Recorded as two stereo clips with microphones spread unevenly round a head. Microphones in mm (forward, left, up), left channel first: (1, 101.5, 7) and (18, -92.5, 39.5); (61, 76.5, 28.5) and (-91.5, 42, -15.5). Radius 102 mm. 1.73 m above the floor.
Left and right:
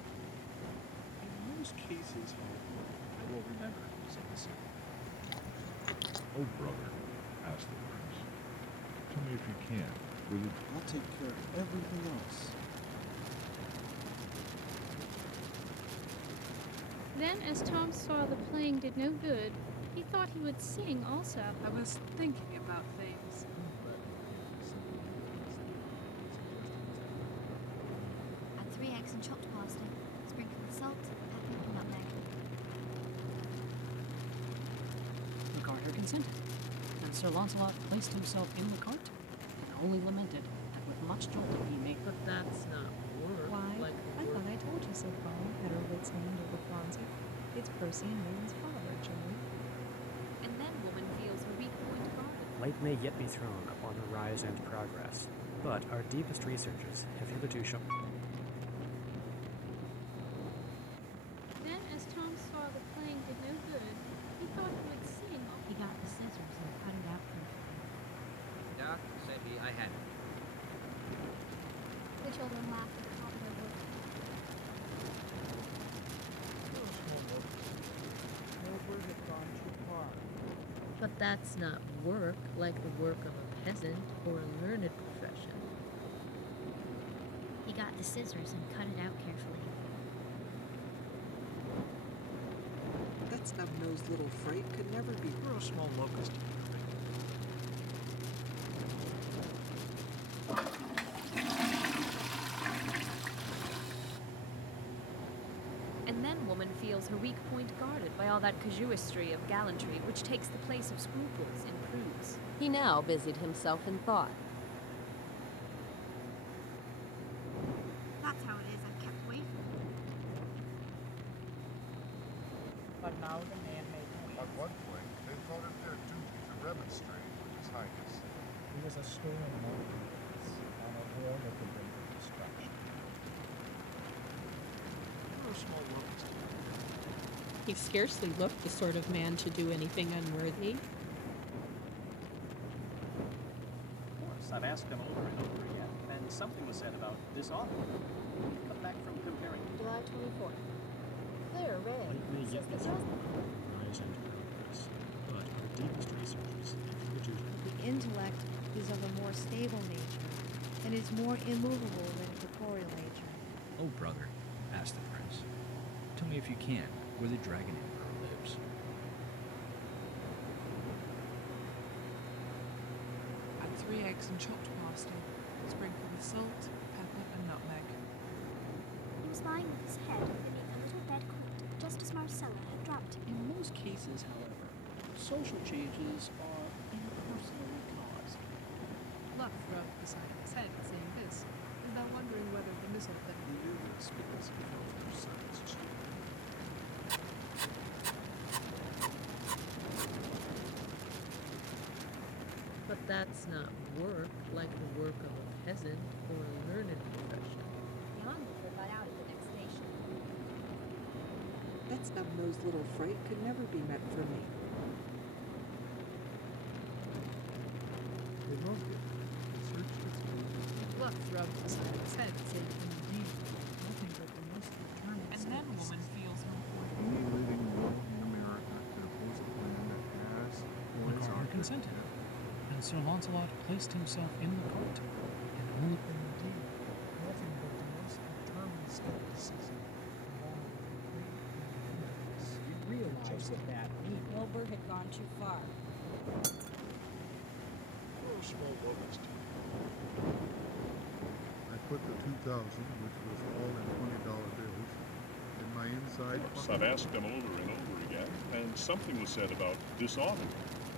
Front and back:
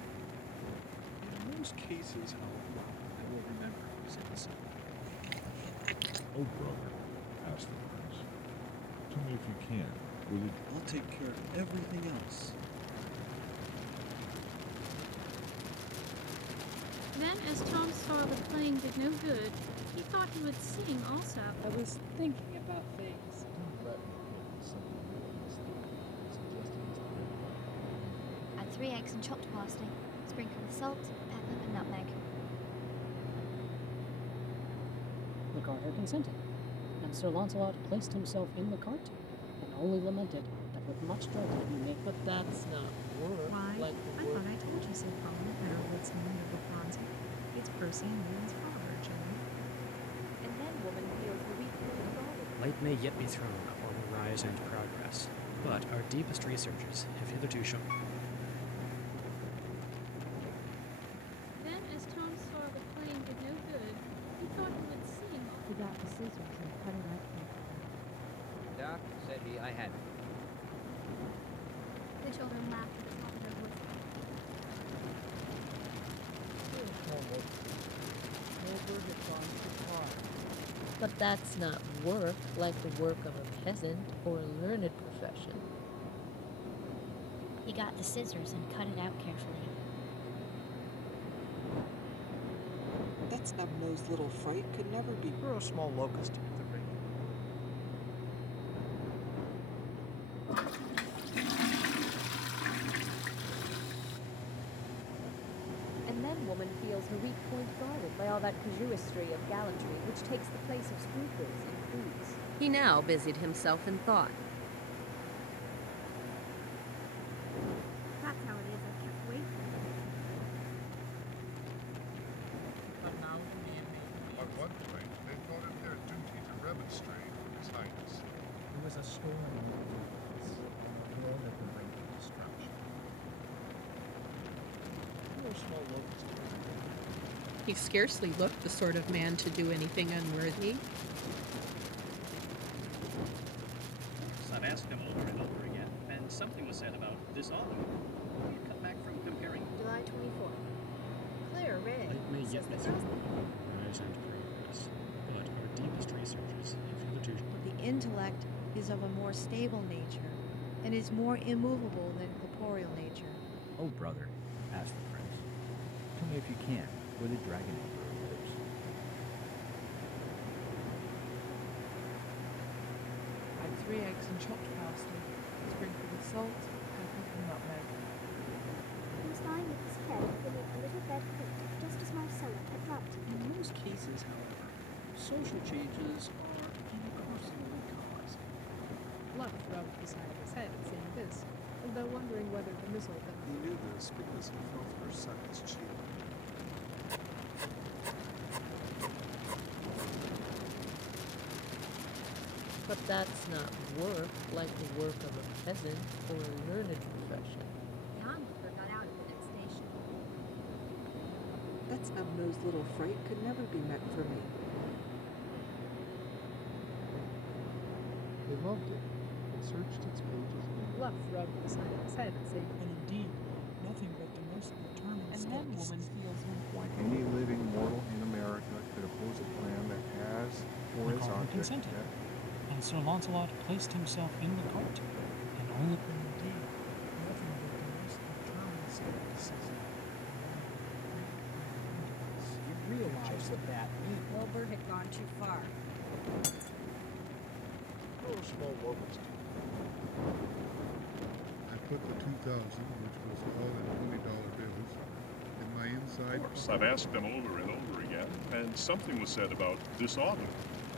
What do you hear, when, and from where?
1.2 s a man speaking: 40° left
3.2 s a man speaking: 170° right
5.0 s chewing: 170° left
6.3 s a man speaking: 10° right
10.7 s a man speaking: 165° left
17.1 s a woman speaking: 125° right
21.6 s a woman speaking: 105° right
23.5 s a man speaking: 130° left
28.6 s a woman speaking: 95° left
35.5 s a man speaking: 95° right
42.0 s a woman speaking: 135° left
43.5 s a woman speaking: 145° right
50.4 s a woman speaking: 80° right
52.6 s a man speaking: 10° left
57.9 s a piano: 5° left
61.6 s a woman speaking: 120° right
65.7 s a woman speaking: 85° right
68.8 s a man speaking: 70° right
72.2 s a woman speaking: 15° right
76.7 s a man speaking: 110° right
78.6 s a woman speaking: 155° left
81.0 s a woman speaking: 55° left
87.7 s a woman speaking: 55° left
93.3 s a woman speaking: 140° left
95.4 s a man speaking: 80° left
100.5 s a toilet flushing: 5° left
106.1 s a woman speaking: 60° right
112.6 s a woman speaking: 165° left
118.2 s a woman speaking: 85° right
123.0 s a woman speaking: 165° right
124.4 s a man speaking: 20° left
128.7 s a man speaking: 140° right
135.4 s a man speaking: 110° right
137.7 s a woman speaking: 160° left
144.2 s a man speaking: 170° left
149.8 s a woman speaking: 25° left
152.1 s a man speaking: 155° left
157.5 s a woman speaking: 45° left
163.8 s a man speaking: 75° right
173.6 s a woman speaking: 70° right
179.2 s a woman speaking: 85° right
183.3 s a man speaking: 140° right
189.3 s a woman speaking: 75° right
193.4 s a man speaking: 80° left
197.1 s writing: 85° right
202.9 s a woman speaking: 55° left
208.1 s a woman speaking: 145° right
211.9 s a woman speaking: 35° right
218.5 s a man speaking: 130° left
221.0 s a woman speaking: 65° right
222.8 s a man speaking: 140° left
225.3 s a woman speaking: 90° right
226.7 s a man speaking: 90° left
231.0 s a man speaking: 145° left
236.1 s a man speaking: 15° right
242.6 s a man speaking: 45° left
244.3 s a woman speaking: 30° left
246.4 s breaking glass: 20° right
248.2 s a man speaking: 55° right
251.7 s a man speaking: 170° left
256.3 s a man speaking: 35° left